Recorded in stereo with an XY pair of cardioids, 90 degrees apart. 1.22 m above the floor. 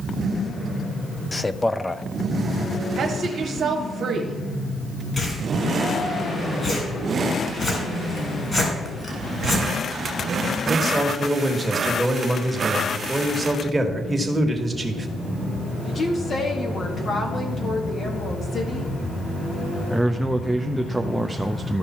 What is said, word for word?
Se porra. Exit yourself free. Then saw Colonel Winchester going among his men, pulling himself together, he saluted his chief. Did you say you were traveling toward the Emerald City? There is no occasion to trouble ourselves to move.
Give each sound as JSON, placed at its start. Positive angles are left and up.
{"t": 1.3, "sound": "a man speaking", "azimuth_deg": 15, "distance_m": 0.5}
{"t": 3.0, "sound": "a woman speaking", "azimuth_deg": -65, "distance_m": 1.1}
{"t": 5.2, "sound": "a whoosh", "azimuth_deg": 35, "distance_m": 4.0}
{"t": 10.7, "sound": "a man speaking", "azimuth_deg": -20, "distance_m": 1.7}
{"t": 15.8, "sound": "a woman speaking", "azimuth_deg": 50, "distance_m": 1.9}
{"t": 19.9, "sound": "a man speaking", "azimuth_deg": -5, "distance_m": 0.6}